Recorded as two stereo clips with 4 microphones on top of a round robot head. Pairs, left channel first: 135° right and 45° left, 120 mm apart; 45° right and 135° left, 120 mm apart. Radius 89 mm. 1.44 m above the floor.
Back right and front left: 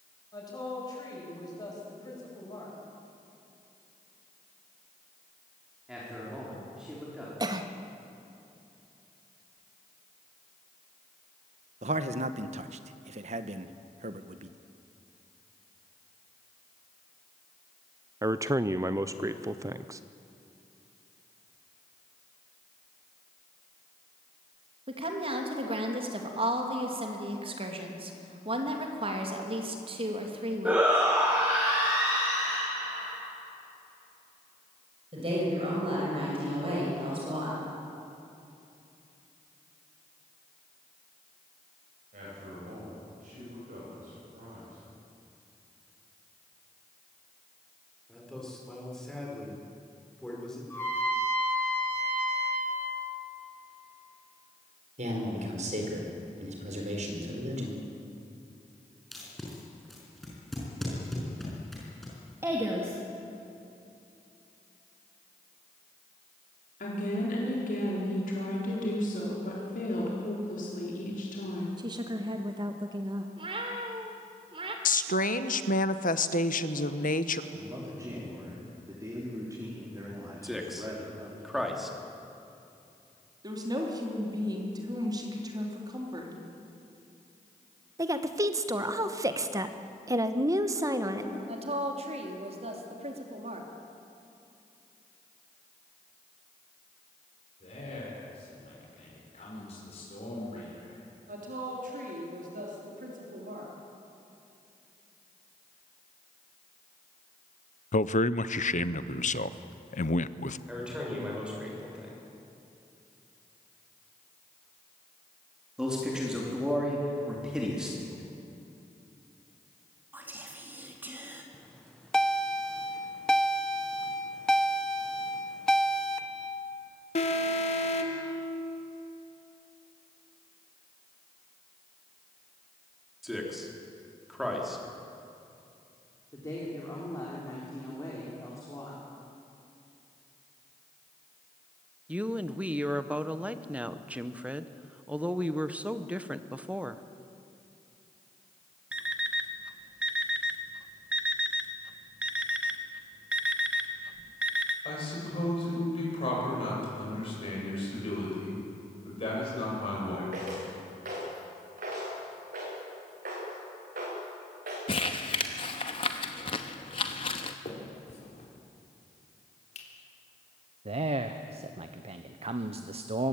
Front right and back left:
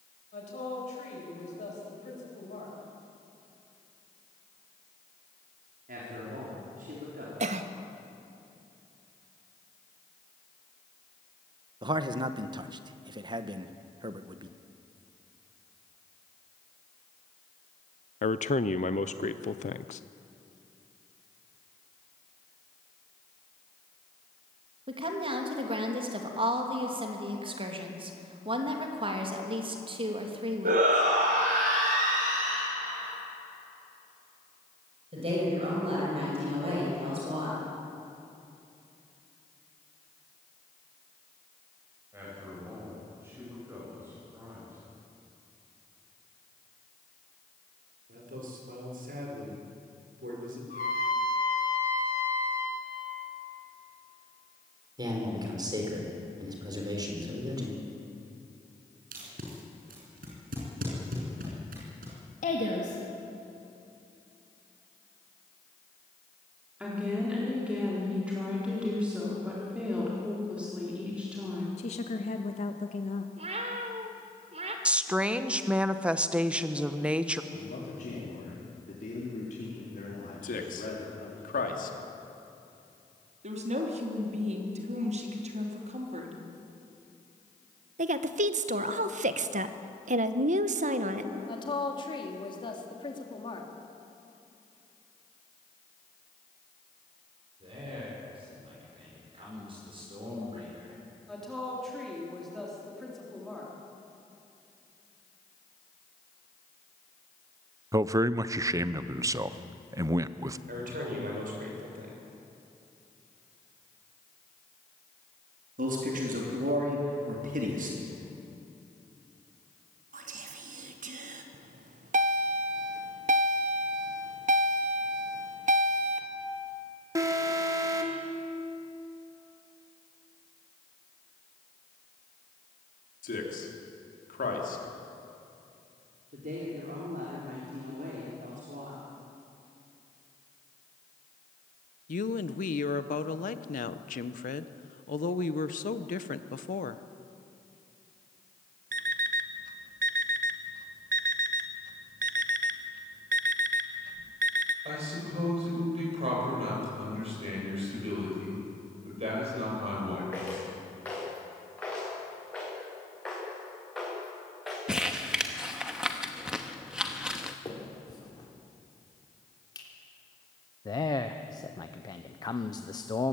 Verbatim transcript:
A tall tree was thus the principal mark. After a moment, she looked up. The heart has not been touched. If it had been, Herbert would be... I return you my most grateful thanks. We come now to the grandest of all the Yosemite excursions, one that requires at least two or three weeks. The date of your own letter, nineteen oh eight, tells why. After a moment, she looked up in surprise. Athos smiled sadly, for it was... The animal becomes sacred, and its preservation is a religion. Egos. Again and again he tried to do so, but failed hopelessly each time. She shook her head without looking up. Strange manifestations of nature. In the month of January, the daily routine of their lives. Six. Christ. There was no human being to whom she could turn for comfort. They got the feed store all fixed up, and a new sign on it. A tall tree was thus the principal mark. There seemed like a man. Comes the storm breaker. A tall tree was thus the principal mark. Felt very much ashamed of herself, and went with... I return you my most grateful. Those pictures of glory were hideous. Whatever you do. Six. Christ. The date of your own letter, nineteen oh eight, tells why. You and we are about alike now, Jimfred. Although we were so different before. I suppose it would be proper not to understand your civility, but that is not my way. There, said my companion, comes the storm.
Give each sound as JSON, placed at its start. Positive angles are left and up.
{"t": 0.3, "sound": "a woman speaking", "azimuth_deg": -75, "distance_m": 8.5}
{"t": 5.9, "sound": "a man speaking", "azimuth_deg": 130, "distance_m": 5.0}
{"t": 7.4, "sound": "a cough", "azimuth_deg": 105, "distance_m": 1.6}
{"t": 11.8, "sound": "a man speaking", "azimuth_deg": 80, "distance_m": 1.0}
{"t": 18.2, "sound": "a man speaking", "azimuth_deg": -20, "distance_m": 0.5}
{"t": 24.9, "sound": "a woman speaking", "azimuth_deg": 90, "distance_m": 3.0}
{"t": 30.6, "sound": "a shout", "azimuth_deg": 125, "distance_m": 3.0}
{"t": 35.1, "sound": "a woman speaking", "azimuth_deg": 90, "distance_m": 6.5}
{"t": 42.1, "sound": "a man speaking", "azimuth_deg": 65, "distance_m": 9.5}
{"t": 48.1, "sound": "a man speaking", "azimuth_deg": 140, "distance_m": 5.5}
{"t": 50.7, "sound": "a trumpet", "azimuth_deg": -65, "distance_m": 4.5}
{"t": 55.0, "sound": "a man speaking", "azimuth_deg": 75, "distance_m": 4.5}
{"t": 59.1, "sound": "tape being pulled", "azimuth_deg": 135, "distance_m": 5.5}
{"t": 62.4, "sound": "a woman speaking", "azimuth_deg": -25, "distance_m": 2.5}
{"t": 66.8, "sound": "a woman speaking", "azimuth_deg": -145, "distance_m": 4.0}
{"t": 71.8, "sound": "a woman speaking", "azimuth_deg": -10, "distance_m": 1.3}
{"t": 73.4, "sound": "a cat meowing", "azimuth_deg": 95, "distance_m": 2.0}
{"t": 74.8, "sound": "a woman speaking", "azimuth_deg": -145, "distance_m": 1.0}
{"t": 77.5, "sound": "a man speaking", "azimuth_deg": -20, "distance_m": 4.5}
{"t": 80.4, "sound": "a man speaking", "azimuth_deg": -45, "distance_m": 3.0}
{"t": 83.4, "sound": "a woman speaking", "azimuth_deg": 105, "distance_m": 3.5}
{"t": 88.0, "sound": "a woman speaking", "azimuth_deg": 110, "distance_m": 1.1}
{"t": 91.5, "sound": "a woman speaking", "azimuth_deg": 10, "distance_m": 3.0}
{"t": 97.6, "sound": "a man speaking", "azimuth_deg": -175, "distance_m": 6.0}
{"t": 101.3, "sound": "a woman speaking", "azimuth_deg": 45, "distance_m": 3.5}
{"t": 107.9, "sound": "a man speaking", "azimuth_deg": -160, "distance_m": 0.6}
{"t": 110.7, "sound": "a man speaking", "azimuth_deg": 125, "distance_m": 6.5}
{"t": 115.8, "sound": "a man speaking", "azimuth_deg": 130, "distance_m": 3.0}
{"t": 120.1, "sound": "whispering", "azimuth_deg": 120, "distance_m": 2.5}
{"t": 121.5, "sound": "a bell", "azimuth_deg": 140, "distance_m": 1.3}
{"t": 127.2, "sound": "an alarm", "azimuth_deg": -160, "distance_m": 2.5}
{"t": 133.2, "sound": "a man speaking", "azimuth_deg": -45, "distance_m": 4.0}
{"t": 136.3, "sound": "a woman speaking", "azimuth_deg": 155, "distance_m": 3.5}
{"t": 142.1, "sound": "a woman speaking", "azimuth_deg": -35, "distance_m": 1.0}
{"t": 148.9, "sound": "an alarm clock", "azimuth_deg": 125, "distance_m": 0.7}
{"t": 154.8, "sound": "a man speaking", "azimuth_deg": 175, "distance_m": 9.0}
{"t": 160.3, "sound": "footsteps", "azimuth_deg": 30, "distance_m": 8.0}
{"t": 164.9, "sound": "crumpling", "azimuth_deg": -145, "distance_m": 0.8}
{"t": 167.7, "sound": "a finger snap", "azimuth_deg": -105, "distance_m": 3.5}
{"t": 170.8, "sound": "a man speaking", "azimuth_deg": 10, "distance_m": 0.9}